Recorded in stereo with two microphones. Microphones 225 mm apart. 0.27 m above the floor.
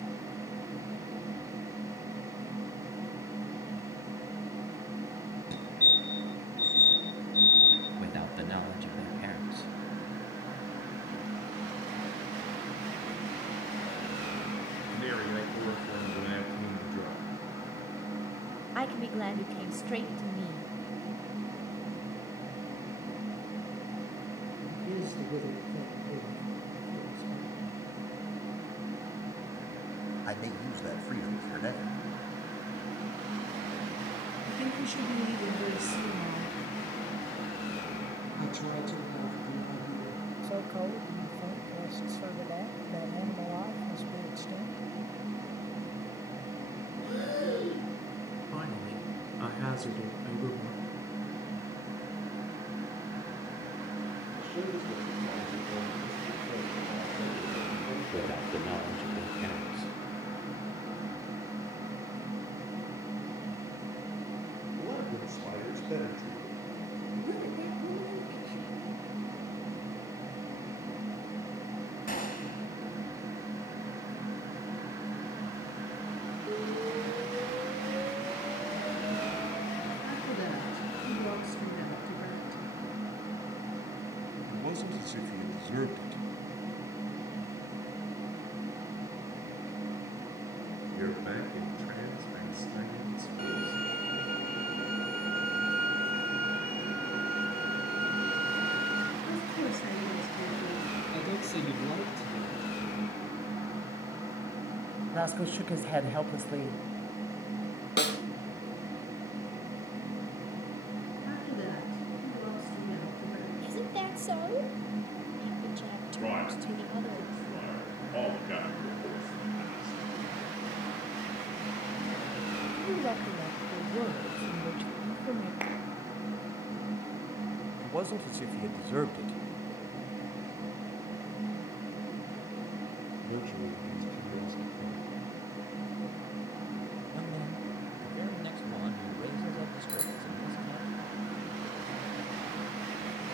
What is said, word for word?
without the knowledge of their parents. Mary, I can work for you when I have to leave the job. I can be glad you came straight to me. It is the widow I may use that freedom for your name. I think we should be leaving very soon now. I tried to have the idea. So cold, do you think tests further back that animal life must be extinct? Finally, I hazarded a remark. Without the knowledge of their parents. Blood spiders better treated. Look at that woman in the picture. After that, he walked straight out to Brent. It wasn't as if he deserved it. You're back in trans-Einsteinian space. Of course I was happy. I don't say you'd like to. Roscoe shook his head helplessly. After that, he walked straight out the road. Isn't that so? Happy Jack turned to the others. All got it. You recollect the words in which information. It wasn't as if he had deserved it. Nurturing his curiosity. And then, the very next one who raises up the skirts and doesn't have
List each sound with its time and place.
5.5 s a fire alarm: 45° right (ahead or behind), 3 m
8.0 s a man speaking: 45° right (ahead or behind), 1.7 m
14.9 s a man speaking: 70° left (ahead or behind), 3.5 m
18.8 s a woman speaking: centre (ahead or behind), 1.1 m
24.7 s a man speaking: 35° right (ahead or behind), 4 m
30.2 s a man speaking: 15° left (ahead or behind), 1.2 m
34.5 s a woman speaking: 30° right (ahead or behind), 2.5 m
38.4 s a woman speaking: 45° left (ahead or behind), 3 m
40.4 s a man speaking: 15° right (ahead or behind), 0.9 m
47.0 s breathing: 65° left (ahead or behind), 5.5 m
48.5 s a woman speaking: centre (ahead or behind), 3 m
54.4 s a man speaking: 5° right (ahead or behind), 7 m
58.1 s a man speaking: centre (ahead or behind), 4.5 m
64.8 s a man speaking: 15° right (ahead or behind), 6 m
67.2 s a woman speaking: 45° right (ahead or behind), 3.5 m
72.1 s a gunshot: 40° left (ahead or behind), 1.8 m
76.5 s an explosion: 5° right (ahead or behind), 3.5 m
80.0 s a woman speaking: 70° left (ahead or behind), 4.5 m
84.5 s a man speaking: 50° right (ahead or behind), 1.6 m
90.9 s a man speaking: 70° right (ahead or behind), 5 m
93.4 s a violin: 40° left (ahead or behind), 3 m
99.3 s a woman speaking: 65° left (ahead or behind), 3.5 m
101.1 s a man speaking: 30° left (ahead or behind), 3 m
105.1 s a woman speaking: 10° right (ahead or behind), 1.6 m
108.0 s a snare drum: 50° left (ahead or behind), 1.6 m
111.2 s a woman speaking: 65° left (ahead or behind), 3.5 m
113.6 s a woman speaking: 25° right (ahead or behind), 1.4 m
116.2 s a man speaking: 15° left (ahead or behind), 5 m
122.7 s a woman speaking: 5° right (ahead or behind), 1.2 m
125.6 s a clap: 10° right (ahead or behind), 4 m
127.8 s a man speaking: 10° right (ahead or behind), 0.9 m
133.2 s a man speaking: 35° right (ahead or behind), 3 m
137.1 s a man speaking: 20° right (ahead or behind), 0.9 m
139.9 s a bicycle bell: 20° right (ahead or behind), 3.5 m